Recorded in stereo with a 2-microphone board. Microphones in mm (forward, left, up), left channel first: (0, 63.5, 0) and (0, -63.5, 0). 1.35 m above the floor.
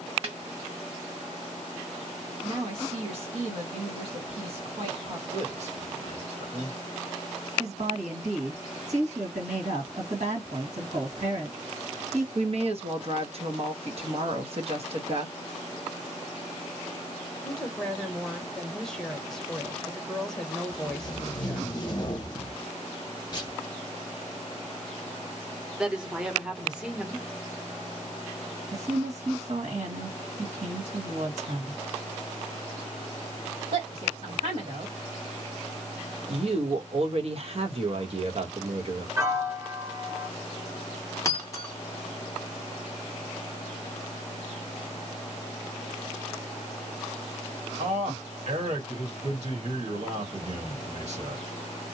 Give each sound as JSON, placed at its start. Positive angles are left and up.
{"t": 0.2, "sound": "a snare drum", "side_deg": -50, "distance_m": 1.8}
{"t": 2.4, "sound": "a woman speaking", "side_deg": -60, "distance_m": 1.7}
{"t": 5.3, "sound": "a man speaking", "side_deg": -60, "distance_m": 1.2}
{"t": 7.6, "sound": "a woman speaking", "side_deg": -65, "distance_m": 1.8}
{"t": 12.3, "sound": "a woman speaking", "side_deg": -50, "distance_m": 0.8}
{"t": 17.4, "sound": "a woman speaking", "side_deg": 5, "distance_m": 0.9}
{"t": 20.7, "sound": "tape being pulled", "side_deg": 35, "distance_m": 0.8}
{"t": 25.8, "sound": "a woman speaking", "side_deg": -5, "distance_m": 0.8}
{"t": 28.7, "sound": "a woman speaking", "side_deg": -65, "distance_m": 1.8}
{"t": 33.7, "sound": "a woman speaking", "side_deg": -60, "distance_m": 1.4}
{"t": 36.3, "sound": "a woman speaking", "side_deg": -50, "distance_m": 1.1}
{"t": 39.2, "sound": "a piano", "side_deg": -25, "distance_m": 0.9}
{"t": 41.2, "sound": "breaking glass", "side_deg": 25, "distance_m": 1.0}
{"t": 47.8, "sound": "a man speaking", "side_deg": -65, "distance_m": 1.7}